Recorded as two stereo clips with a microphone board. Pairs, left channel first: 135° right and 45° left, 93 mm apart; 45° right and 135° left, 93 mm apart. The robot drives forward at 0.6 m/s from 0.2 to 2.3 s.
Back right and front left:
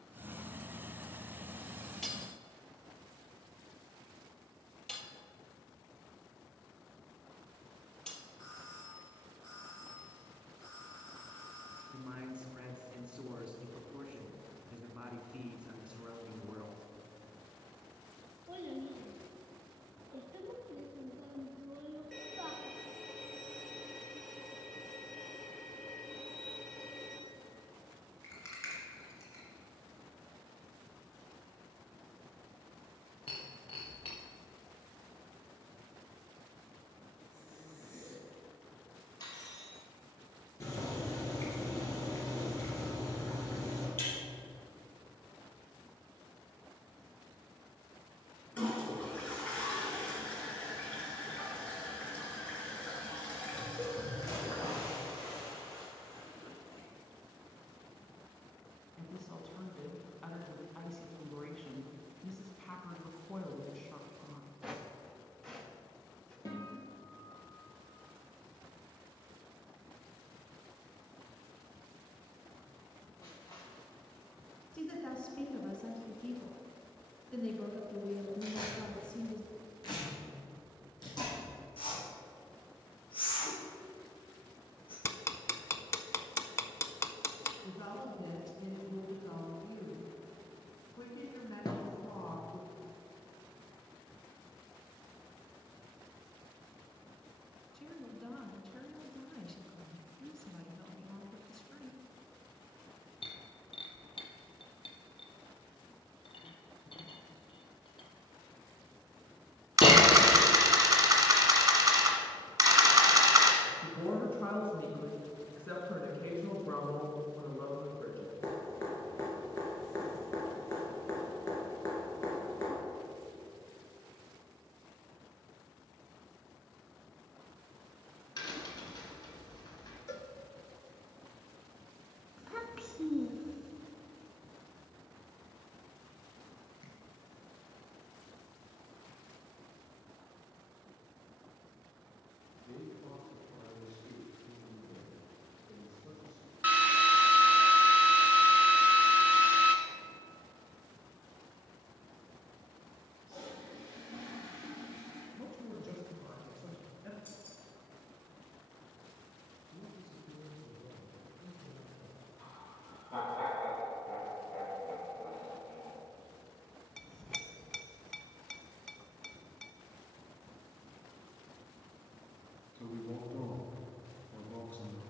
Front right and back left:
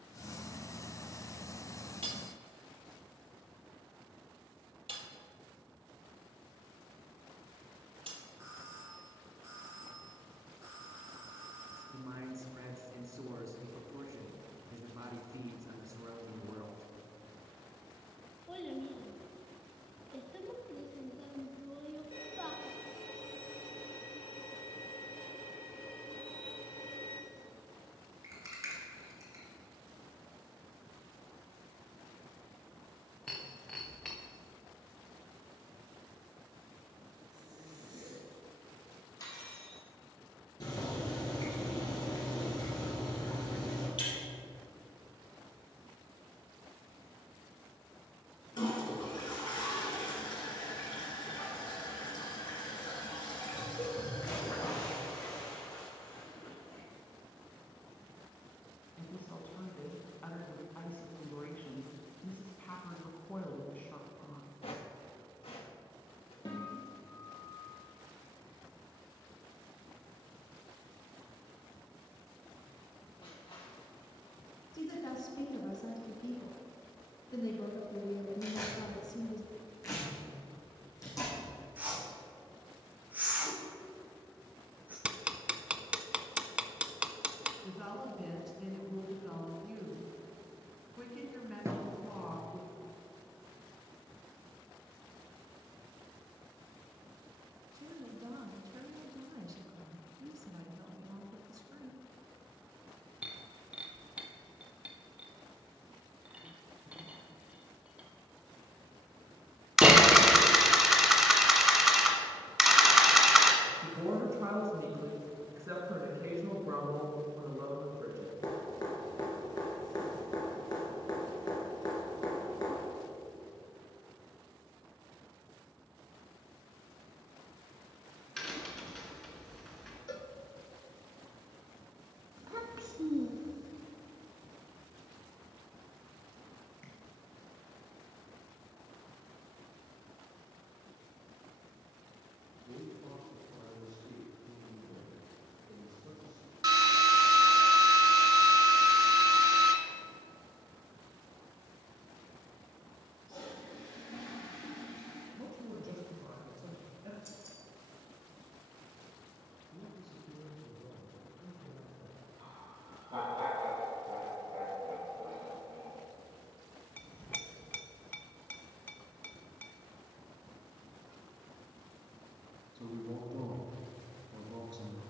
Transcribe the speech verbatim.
The mind spreads and soars in proportion as the body feeds on the surrounding world. Hola, miren. Estamos presentando los pájaros. At this alternative, uttered with icy deliberation, Missus Packard recoiled with a sharp cry. See that thou speak of us unto the people. Then they broke up the wheel and knew not how it seemed. Develop it and it will develop you. Quicken your mental clock with Carrie will die, Carrie will die, she cried. Please somebody help me walk up the street. She bore her trials meekly, except for an occasional grumble when alone with Bridget. So we walked on, our box in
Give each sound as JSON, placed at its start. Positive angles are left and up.
{"t": 2.0, "sound": "hammering", "azimuth_deg": 140, "distance_m": 1.2}
{"t": 8.4, "sound": "a doorbell", "azimuth_deg": -175, "distance_m": 3.0}
{"t": 11.9, "sound": "a man speaking", "azimuth_deg": 115, "distance_m": 1.4}
{"t": 18.5, "sound": "a child speaking", "azimuth_deg": 35, "distance_m": 0.8}
{"t": 22.1, "sound": "a violin", "azimuth_deg": -50, "distance_m": 1.4}
{"t": 28.2, "sound": "a rattle", "azimuth_deg": 175, "distance_m": 2.5}
{"t": 33.3, "sound": "breaking glass", "azimuth_deg": -125, "distance_m": 1.9}
{"t": 37.3, "sound": "a zipper", "azimuth_deg": 165, "distance_m": 3.0}
{"t": 39.2, "sound": "cutlery clinking", "azimuth_deg": -95, "distance_m": 2.5}
{"t": 40.6, "sound": "boiling", "azimuth_deg": -85, "distance_m": 2.5}
{"t": 44.0, "sound": "breaking glass", "azimuth_deg": -70, "distance_m": 3.5}
{"t": 48.6, "sound": "a toilet flushing", "azimuth_deg": -60, "distance_m": 2.5}
{"t": 54.2, "sound": "a splash", "azimuth_deg": -90, "distance_m": 4.0}
{"t": 59.0, "sound": "a woman speaking", "azimuth_deg": -60, "distance_m": 1.0}
{"t": 64.6, "sound": "footsteps", "azimuth_deg": -40, "distance_m": 1.4}
{"t": 66.5, "sound": "a guitar", "azimuth_deg": -85, "distance_m": 2.5}
{"t": 73.2, "sound": "crushing", "azimuth_deg": -80, "distance_m": 3.0}
{"t": 74.7, "sound": "a woman speaking", "azimuth_deg": -60, "distance_m": 1.5}
{"t": 78.4, "sound": "tearing paper", "azimuth_deg": -95, "distance_m": 4.0}
{"t": 81.8, "sound": "a whoosh", "azimuth_deg": -155, "distance_m": 1.9}
{"t": 85.0, "sound": "ticking", "azimuth_deg": -160, "distance_m": 0.5}
{"t": 87.6, "sound": "a woman speaking", "azimuth_deg": -140, "distance_m": 1.8}
{"t": 91.7, "sound": "a thud", "azimuth_deg": -170, "distance_m": 1.4}
{"t": 97.7, "sound": "a woman speaking", "azimuth_deg": 145, "distance_m": 1.3}
{"t": 103.2, "sound": "breaking glass", "azimuth_deg": -150, "distance_m": 1.1}
{"t": 109.8, "sound": "a camera shutter", "azimuth_deg": 50, "distance_m": 1.5}
{"t": 113.6, "sound": "a woman speaking", "azimuth_deg": 170, "distance_m": 2.0}
{"t": 118.4, "sound": "dripping", "azimuth_deg": -80, "distance_m": 2.5}
{"t": 128.4, "sound": "a crack", "azimuth_deg": -130, "distance_m": 2.0}
{"t": 130.1, "sound": "a cowbell", "azimuth_deg": -85, "distance_m": 0.8}
{"t": 132.4, "sound": "a child speaking", "azimuth_deg": 130, "distance_m": 1.0}
{"t": 136.8, "sound": "tapping", "azimuth_deg": -115, "distance_m": 1.7}
{"t": 142.6, "sound": "a man speaking", "azimuth_deg": 170, "distance_m": 3.0}
{"t": 146.6, "sound": "a drill", "azimuth_deg": 110, "distance_m": 0.9}
{"t": 153.3, "sound": "a toilet flushing", "azimuth_deg": -90, "distance_m": 4.0}
{"t": 155.4, "sound": "a man speaking", "azimuth_deg": 140, "distance_m": 1.7}
{"t": 157.2, "sound": "keys jangling", "azimuth_deg": -80, "distance_m": 1.2}
{"t": 159.7, "sound": "a man speaking", "azimuth_deg": -140, "distance_m": 1.6}
{"t": 162.4, "sound": "laughter", "azimuth_deg": 155, "distance_m": 4.0}
{"t": 167.0, "sound": "a clink", "azimuth_deg": -65, "distance_m": 0.6}
{"t": 172.8, "sound": "a man speaking", "azimuth_deg": 155, "distance_m": 2.0}